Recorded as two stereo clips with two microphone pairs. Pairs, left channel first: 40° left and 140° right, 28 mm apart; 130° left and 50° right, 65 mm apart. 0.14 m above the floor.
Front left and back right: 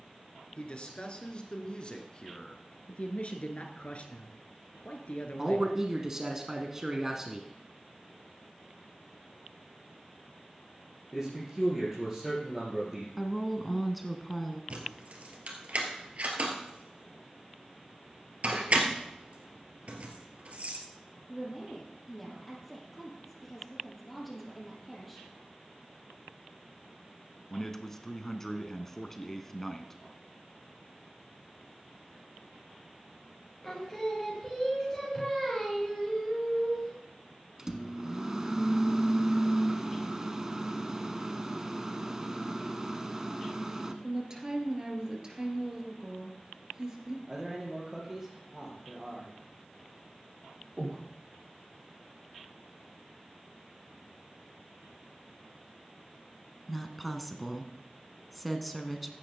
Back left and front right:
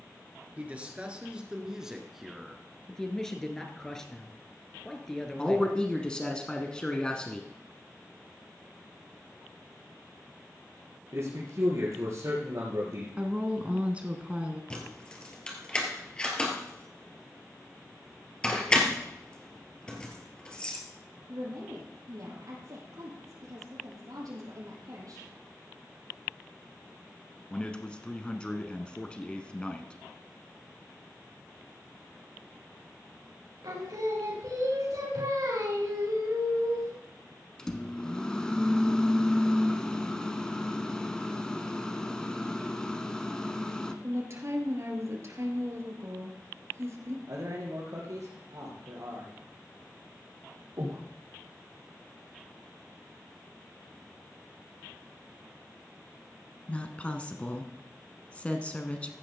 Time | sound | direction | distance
0.6 | a man speaking | 10° left | 2.5 m
2.9 | a man speaking | 50° left | 1.9 m
5.4 | a man speaking | straight behind | 1.2 m
11.1 | a man speaking | 65° right | 3.5 m
13.2 | a woman speaking | 45° right | 1.1 m
14.7 | keys jangling | 160° right | 2.5 m
21.3 | a woman speaking | 45° right | 5.5 m
27.5 | a man speaking | 85° left | 1.2 m
33.6 | singing | 40° right | 4.5 m
37.6 | a microwave | 175° right | 1.0 m
44.0 | a woman speaking | 80° right | 2.5 m
47.3 | a man speaking | 65° right | 4 m
50.8 | breathing | 60° right | 5.5 m
56.7 | a woman speaking | 120° left | 1.1 m